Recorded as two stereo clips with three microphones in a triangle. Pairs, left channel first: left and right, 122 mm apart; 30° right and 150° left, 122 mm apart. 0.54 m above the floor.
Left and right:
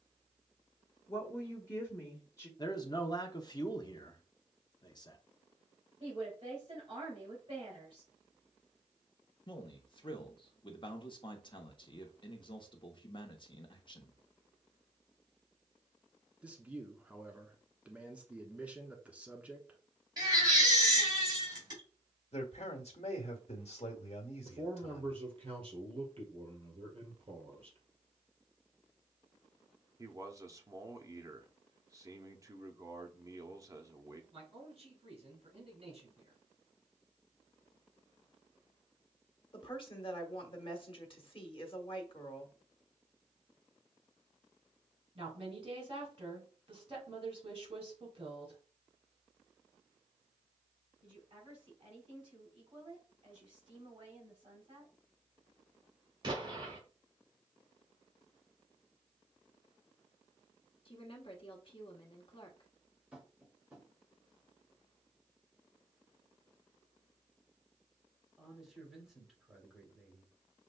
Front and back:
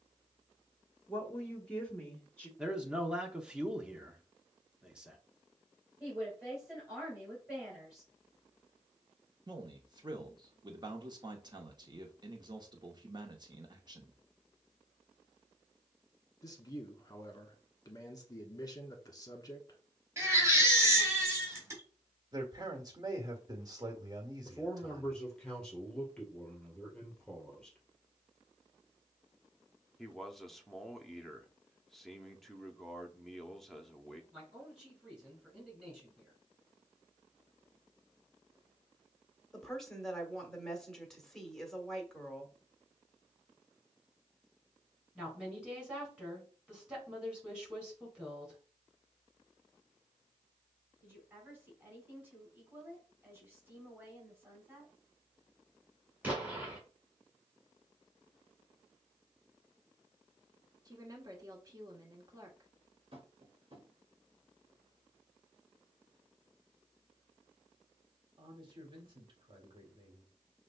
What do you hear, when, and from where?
1.1 s a woman speaking: 40° left, 1.1 m
2.6 s a man speaking: 75° left, 0.7 m
6.0 s a woman speaking: 130° right, 2 m
9.5 s a man speaking: 115° left, 0.9 m
16.4 s a man speaking: 20° right, 1.1 m
20.2 s a baby crying: 140° right, 2 m
22.3 s a man speaking: 100° left, 1.5 m
24.4 s a man speaking: 110° right, 2.5 m
30.0 s a man speaking: 115° right, 0.7 m
34.3 s a man speaking: 125° right, 3 m
39.5 s a woman speaking: 55° left, 1.3 m
45.1 s a woman speaking: 125° right, 3 m
51.0 s a woman speaking: 135° right, 3 m
56.2 s an explosion: 135° right, 1.9 m
60.9 s a woman speaking: 105° left, 1.2 m
63.1 s tapping: 170° right, 1.5 m
68.4 s a man speaking: 175° right, 1.8 m